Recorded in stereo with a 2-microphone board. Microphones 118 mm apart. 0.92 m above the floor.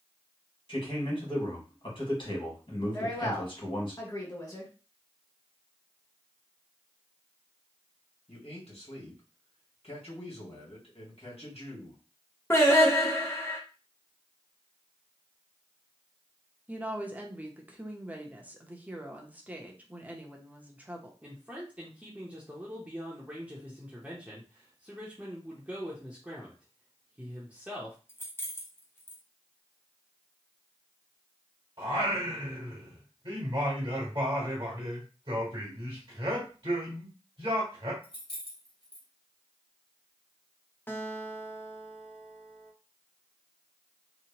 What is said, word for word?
She came into the room, up to the table, and moved Very the pamphlets well. to one side. Agreed the wizard. You ain't asleep. Catch a weasel at it, and catch a Jew. He had always envied the cooing readiness of the hero on the stage when anyone was in trouble. In front and keeping just a little beyond the range of his intervention, Sir Richmond would go with Miss Grammont. He himself... Aye, in meiner Badewanne, da bin ich Captain. Ja, Captain.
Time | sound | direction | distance
0.7 | a man speaking | 50° left (ahead or behind) | 1.5 m
2.9 | a woman speaking | 35° left (ahead or behind) | 1.5 m
8.3 | a man speaking | 65° left (ahead or behind) | 1.4 m
12.5 | singing | 25° left (ahead or behind) | 0.6 m
16.7 | a woman speaking | 15° right (ahead or behind) | 0.6 m
21.2 | a man speaking | 10° right (ahead or behind) | 0.7 m
28.1 | keys jangling | 20° left (ahead or behind) | 0.6 m
31.8 | singing | 50° right (ahead or behind) | 1.3 m
38.0 | keys jangling | 55° left (ahead or behind) | 1.0 m
40.9 | a guitar | 20° left (ahead or behind) | 0.6 m